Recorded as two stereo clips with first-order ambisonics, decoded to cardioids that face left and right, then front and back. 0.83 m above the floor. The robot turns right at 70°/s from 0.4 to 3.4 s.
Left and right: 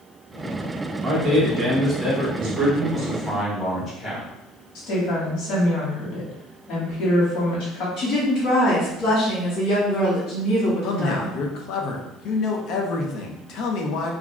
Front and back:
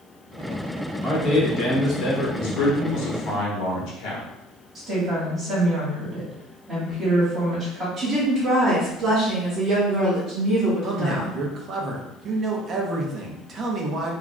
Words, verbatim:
Alright, Dave, the damnedest ever. The script was a fine large cow. Stefan and Semyon heard it, and Peter Fomitchka. She didn't rise, blushing as a young girl that Geneva would look down. You're clever. You know everything. Tell me why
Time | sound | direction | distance
1.0 | a man speaking | 70° right | 0.7 m
2.4 | a man speaking | 45° right | 1.1 m
4.8 | a woman speaking | 110° left | 1.4 m
8.0 | a woman speaking | 115° left | 1.5 m
10.8 | a man speaking | 120° left | 0.5 m